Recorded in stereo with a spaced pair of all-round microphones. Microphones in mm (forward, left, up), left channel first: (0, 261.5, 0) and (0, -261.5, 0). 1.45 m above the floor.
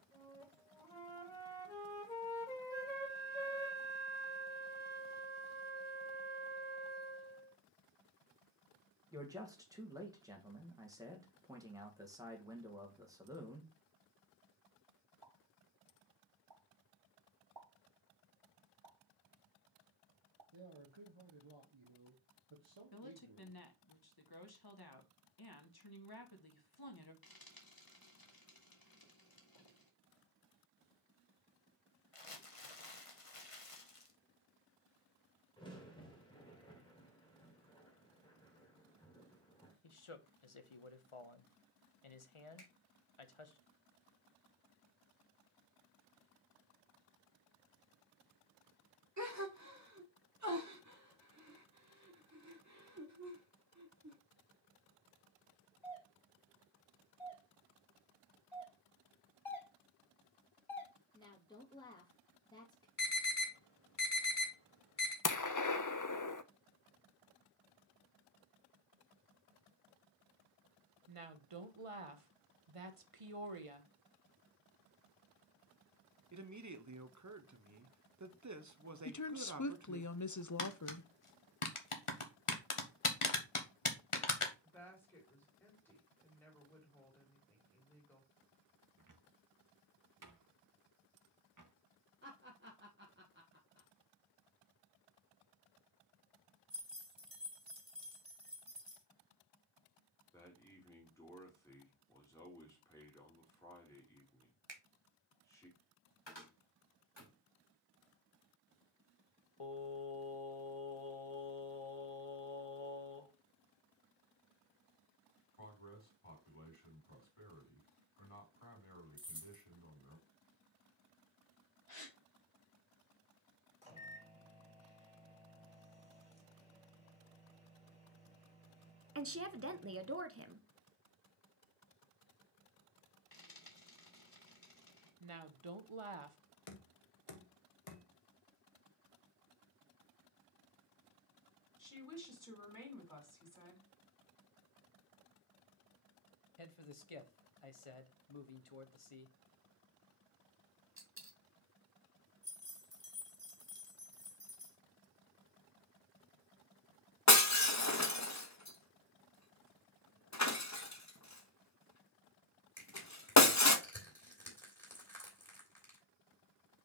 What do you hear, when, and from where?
0.1 s a flute: 5° left (ahead or behind), 3 m
2.7 s a flute: 65° right (ahead or behind), 0.7 m
9.1 s a man speaking: 5° right (ahead or behind), 1.8 m
15.2 s a pop: 50° right (ahead or behind), 0.9 m
20.5 s a man speaking: 60° right (ahead or behind), 1.1 m
22.9 s a woman speaking: 45° left (ahead or behind), 1.5 m
27.2 s frying: 40° left (ahead or behind), 1.8 m
32.1 s crumpling: 85° left, 1.4 m
35.6 s a crack: 10° left (ahead or behind), 2 m
39.8 s a man speaking: 70° left (ahead or behind), 0.9 m
42.6 s a finger snap: 70° left (ahead or behind), 1.9 m
49.2 s a gasp: 30° right (ahead or behind), 1.5 m
55.8 s a doorbell: 60° left (ahead or behind), 3 m
59.5 s a doorbell: 65° left (ahead or behind), 1.2 m
61.1 s a woman speaking: 10° left (ahead or behind), 2.5 m
63.0 s an alarm: 80° left, 3 m
65.2 s a gunshot: 40° left (ahead or behind), 0.6 m
71.1 s a woman speaking: 80° right, 1.1 m
76.3 s a man speaking: 35° right (ahead or behind), 0.8 m
79.0 s a woman speaking: 35° left (ahead or behind), 0.6 m
80.6 s tapping: 70° left (ahead or behind), 1.2 m
84.6 s a woman speaking: 5° left (ahead or behind), 3 m
89.0 s a cupboard door: 35° right (ahead or behind), 0.8 m
92.2 s laughter: 20° right (ahead or behind), 1.5 m
96.7 s keys jangling: 10° right (ahead or behind), 1.9 m
100.3 s a man speaking: 5° left (ahead or behind), 3 m
104.7 s a finger snap: 55° right (ahead or behind), 1.1 m
106.3 s a cupboard door: 55° left (ahead or behind), 2 m
109.6 s singing: 75° left (ahead or behind), 0.9 m
115.6 s a man speaking: 80° left, 3 m
119.2 s keys jangling: 10° right (ahead or behind), 1.4 m
121.9 s a gasp: 50° left (ahead or behind), 2.5 m
123.8 s a microwave: 10° right (ahead or behind), 2 m
129.2 s a woman speaking: 25° right (ahead or behind), 0.8 m
133.3 s frying: 75° left (ahead or behind), 2.5 m
135.2 s a woman speaking: 70° right (ahead or behind), 0.9 m
136.7 s knocking: 80° left, 1.0 m
141.8 s a woman speaking: 10° left (ahead or behind), 2.5 m
146.6 s a man speaking: 70° left (ahead or behind), 1.0 m
151.0 s a dropped coin: 25° right (ahead or behind), 1.3 m
152.4 s keys jangling: 55° left (ahead or behind), 2 m
157.3 s breaking glass: 30° left (ahead or behind), 1.0 m
162.8 s crushing: 5° left (ahead or behind), 3 m